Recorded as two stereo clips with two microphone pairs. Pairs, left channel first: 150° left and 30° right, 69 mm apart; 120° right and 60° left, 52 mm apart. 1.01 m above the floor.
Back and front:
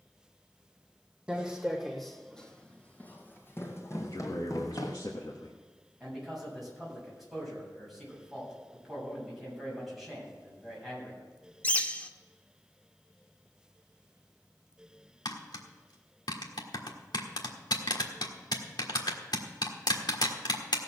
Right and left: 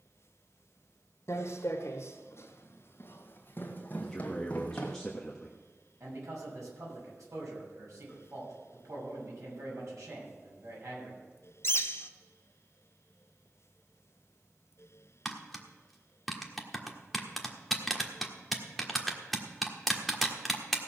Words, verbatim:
No staircase. Your railroads precipitately. And because of this public exposure of her secret fault, the poor woman became very much ashamed and very angry.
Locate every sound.
1.3 s footsteps: 105° right, 2.0 m; by 5.0 s 170° left, 2.5 m
4.0 s a man speaking: 155° left, 1.4 m
6.0 s a man speaking: 55° left, 7 m
11.6 s a bird: 145° right, 1.0 m
15.2 s tapping: 150° left, 1.5 m